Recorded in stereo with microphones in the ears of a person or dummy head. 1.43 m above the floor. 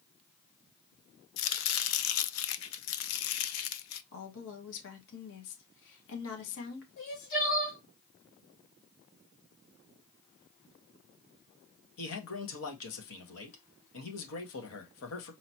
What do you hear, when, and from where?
1.4 s chopping: 70° left (ahead or behind), 0.5 m
4.1 s a woman speaking: 65° left (ahead or behind), 1.7 m
7.0 s crying: 70° left (ahead or behind), 4 m
12.0 s a man speaking: 80° left, 1.4 m